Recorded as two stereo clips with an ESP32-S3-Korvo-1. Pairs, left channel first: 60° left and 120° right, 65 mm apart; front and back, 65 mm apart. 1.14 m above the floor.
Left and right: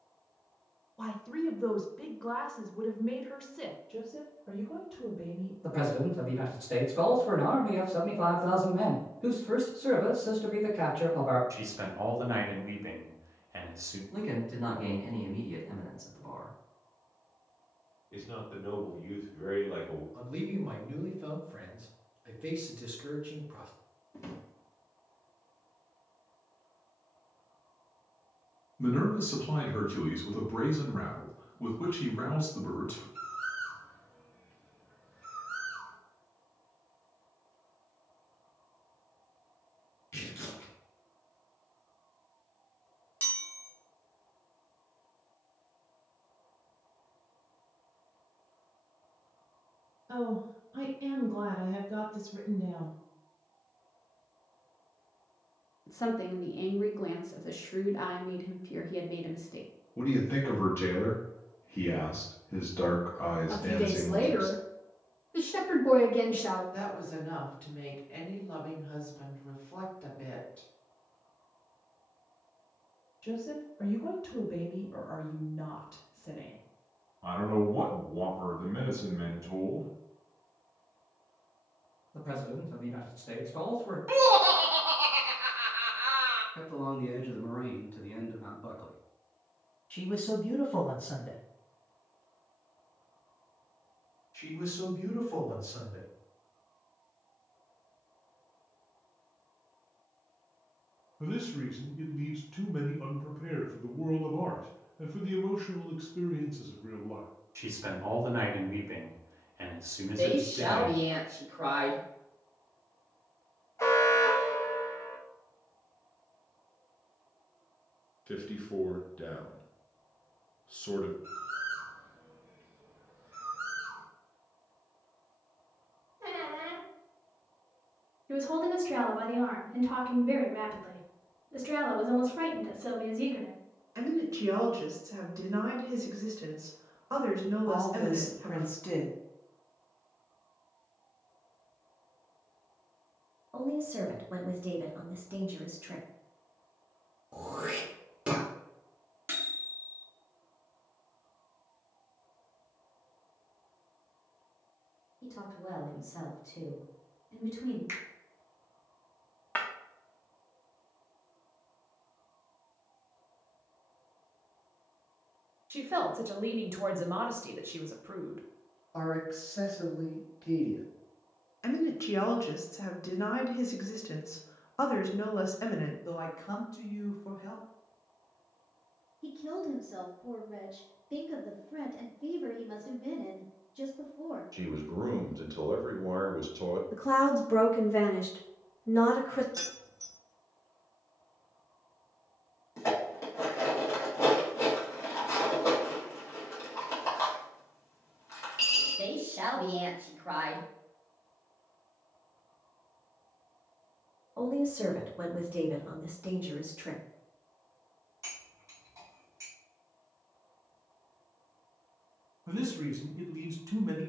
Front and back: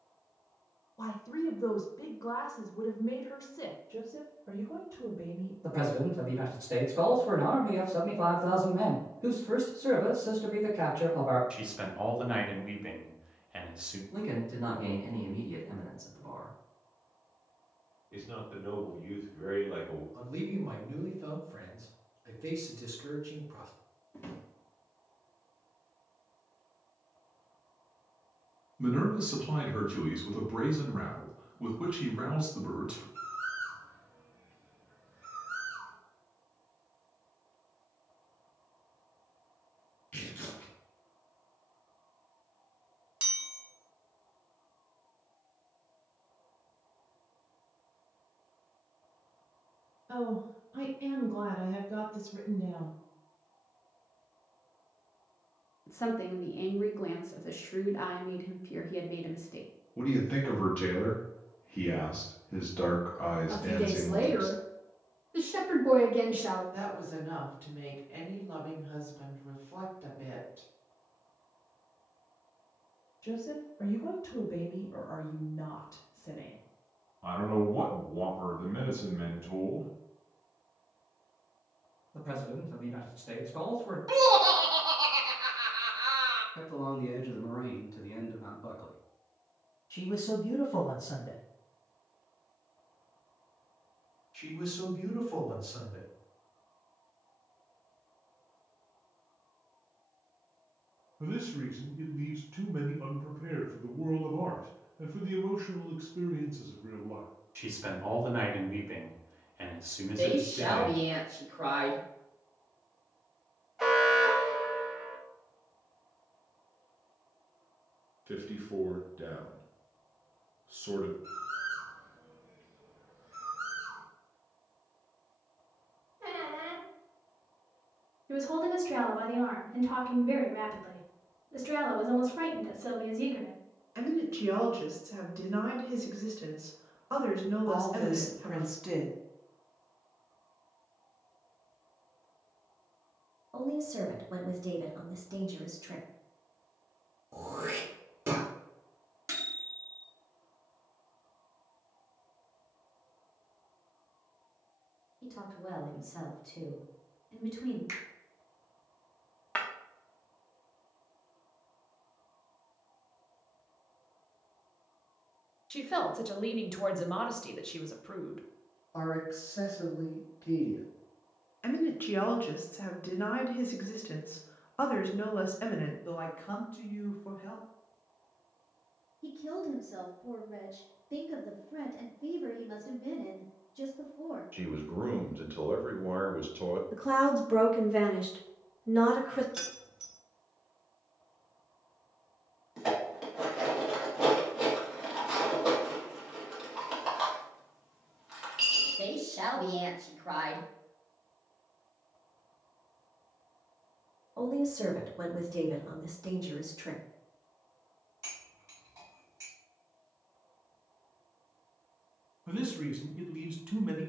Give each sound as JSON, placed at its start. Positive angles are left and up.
{"t": 1.0, "sound": "a woman speaking", "azimuth_deg": -20, "distance_m": 0.5}
{"t": 3.9, "sound": "a woman speaking", "azimuth_deg": 150, "distance_m": 1.6}
{"t": 5.6, "sound": "a man speaking", "azimuth_deg": 160, "distance_m": 1.7}
{"t": 11.5, "sound": "a man speaking", "azimuth_deg": -110, "distance_m": 0.7}
{"t": 14.1, "sound": "a man speaking", "azimuth_deg": 160, "distance_m": 1.8}
{"t": 18.1, "sound": "a man speaking", "azimuth_deg": 120, "distance_m": 1.6}
{"t": 20.1, "sound": "a man speaking", "azimuth_deg": 170, "distance_m": 0.8}
{"t": 24.1, "sound": "a drawer", "azimuth_deg": 45, "distance_m": 0.8}
{"t": 28.8, "sound": "a man speaking", "azimuth_deg": 110, "distance_m": 1.3}
{"t": 33.1, "sound": "a bird", "azimuth_deg": 135, "distance_m": 1.8}
{"t": 40.1, "sound": "tearing paper", "azimuth_deg": 55, "distance_m": 1.4}
{"t": 43.2, "sound": "a chime", "azimuth_deg": 110, "distance_m": 1.0}
{"t": 50.1, "sound": "a woman speaking", "azimuth_deg": -135, "distance_m": 2.0}
{"t": 55.9, "sound": "a woman speaking", "azimuth_deg": 40, "distance_m": 0.6}
{"t": 60.0, "sound": "a man speaking", "azimuth_deg": 60, "distance_m": 0.7}
{"t": 63.5, "sound": "a woman speaking", "azimuth_deg": 115, "distance_m": 1.3}
{"t": 66.7, "sound": "a woman speaking", "azimuth_deg": 130, "distance_m": 1.7}
{"t": 73.2, "sound": "a woman speaking", "azimuth_deg": 25, "distance_m": 1.0}
{"t": 77.2, "sound": "a man speaking", "azimuth_deg": -145, "distance_m": 2.0}
{"t": 82.1, "sound": "a man speaking", "azimuth_deg": 100, "distance_m": 1.2}
{"t": 84.1, "sound": "laughter", "azimuth_deg": -170, "distance_m": 0.6}
{"t": 86.5, "sound": "a man speaking", "azimuth_deg": 5, "distance_m": 1.2}
{"t": 89.9, "sound": "a man speaking", "azimuth_deg": 5, "distance_m": 1.1}
{"t": 94.3, "sound": "a man speaking", "azimuth_deg": 85, "distance_m": 1.8}
{"t": 101.2, "sound": "a man speaking", "azimuth_deg": 145, "distance_m": 0.5}
{"t": 107.5, "sound": "a man speaking", "azimuth_deg": -145, "distance_m": 1.0}
{"t": 110.2, "sound": "a woman speaking", "azimuth_deg": -155, "distance_m": 1.6}
{"t": 113.8, "sound": "an alarm", "azimuth_deg": 95, "distance_m": 0.7}
{"t": 118.3, "sound": "a man speaking", "azimuth_deg": 130, "distance_m": 0.8}
{"t": 121.2, "sound": "a bird", "azimuth_deg": -165, "distance_m": 1.5}
{"t": 126.2, "sound": "a squeak", "azimuth_deg": -150, "distance_m": 1.4}
{"t": 128.3, "sound": "a woman speaking", "azimuth_deg": 180, "distance_m": 1.8}
{"t": 133.9, "sound": "a woman speaking", "azimuth_deg": -150, "distance_m": 1.3}
{"t": 137.7, "sound": "a woman speaking", "azimuth_deg": 100, "distance_m": 0.8}
{"t": 143.5, "sound": "a woman speaking", "azimuth_deg": -175, "distance_m": 0.9}
{"t": 147.3, "sound": "throat clearing", "azimuth_deg": 175, "distance_m": 0.9}
{"t": 149.3, "sound": "a microwave", "azimuth_deg": -170, "distance_m": 0.6}
{"t": 155.2, "sound": "a woman speaking", "azimuth_deg": 85, "distance_m": 1.7}
{"t": 157.9, "sound": "a finger snap", "azimuth_deg": -160, "distance_m": 0.9}
{"t": 159.6, "sound": "breaking glass", "azimuth_deg": 40, "distance_m": 0.6}
{"t": 165.7, "sound": "a woman speaking", "azimuth_deg": -80, "distance_m": 0.6}
{"t": 168.9, "sound": "a man speaking", "azimuth_deg": 35, "distance_m": 1.1}
{"t": 171.6, "sound": "a woman speaking", "azimuth_deg": 50, "distance_m": 0.5}
{"t": 176.1, "sound": "a man speaking", "azimuth_deg": 60, "distance_m": 0.8}
{"t": 179.2, "sound": "a woman speaking", "azimuth_deg": 165, "distance_m": 1.7}
{"t": 184.5, "sound": "a man speaking", "azimuth_deg": -125, "distance_m": 0.6}
{"t": 186.9, "sound": "a woman speaking", "azimuth_deg": 105, "distance_m": 0.9}
{"t": 189.5, "sound": "keys jangling", "azimuth_deg": -100, "distance_m": 0.7}
{"t": 192.8, "sound": "dishes clattering", "azimuth_deg": 100, "distance_m": 1.3}
{"t": 199.0, "sound": "a woman speaking", "azimuth_deg": 180, "distance_m": 0.9}
{"t": 204.4, "sound": "a woman speaking", "azimuth_deg": 175, "distance_m": 1.2}
{"t": 208.2, "sound": "cutlery clinking", "azimuth_deg": -155, "distance_m": 1.8}
{"t": 212.5, "sound": "a man speaking", "azimuth_deg": -115, "distance_m": 1.0}